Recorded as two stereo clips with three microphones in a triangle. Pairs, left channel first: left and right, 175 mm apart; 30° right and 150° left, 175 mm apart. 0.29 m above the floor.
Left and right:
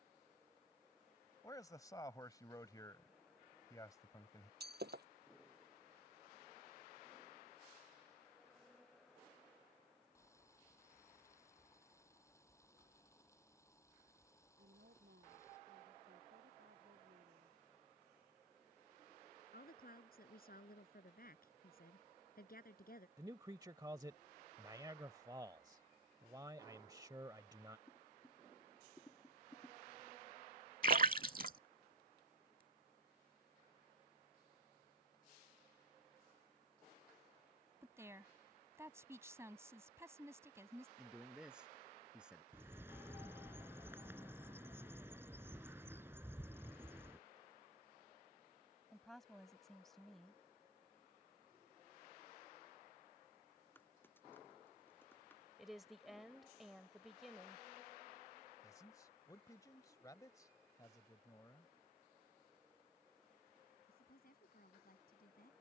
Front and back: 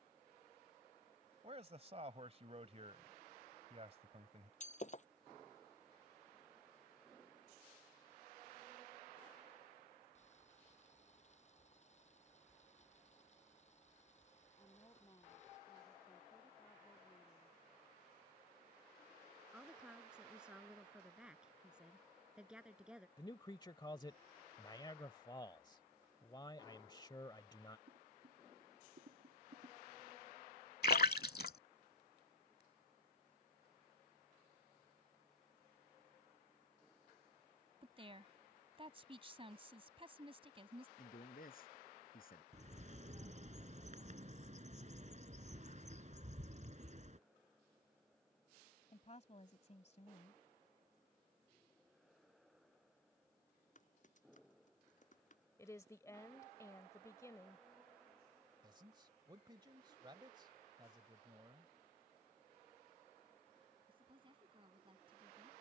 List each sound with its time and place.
1.4 s a man speaking: 145° left
4.6 s breaking glass: 75° right
10.2 s boiling: 15° left
14.6 s a woman speaking: 95° right
19.5 s a woman speaking: 65° left
23.2 s a man speaking: 55° right
27.9 s boiling: 165° left
30.8 s a splash: 55° right
37.8 s a woman speaking: 160° right
41.0 s a man speaking: 5° right
42.5 s a bird: 165° right
48.9 s a woman speaking: straight ahead
53.8 s typing on a keyboard: 10° left
55.6 s a woman speaking: straight ahead
58.6 s a man speaking: 130° left
63.9 s a woman speaking: 95° left